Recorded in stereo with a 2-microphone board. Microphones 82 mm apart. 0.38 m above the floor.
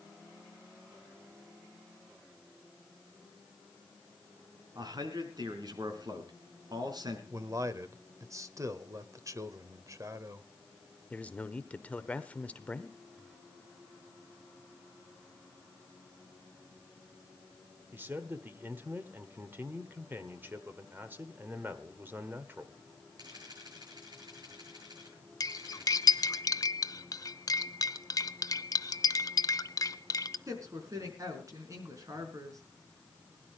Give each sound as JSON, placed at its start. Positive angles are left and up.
{"t": 4.8, "sound": "a man speaking", "side_deg": -55, "distance_m": 3.5}
{"t": 7.3, "sound": "a man speaking", "side_deg": -40, "distance_m": 1.2}
{"t": 11.1, "sound": "a man speaking", "side_deg": 15, "distance_m": 0.9}
{"t": 17.9, "sound": "a man speaking", "side_deg": -25, "distance_m": 1.3}
{"t": 23.2, "sound": "a camera shutter", "side_deg": -60, "distance_m": 8.0}
{"t": 25.4, "sound": "cutlery clinking", "side_deg": 45, "distance_m": 0.6}
{"t": 30.5, "sound": "a woman speaking", "side_deg": -45, "distance_m": 4.5}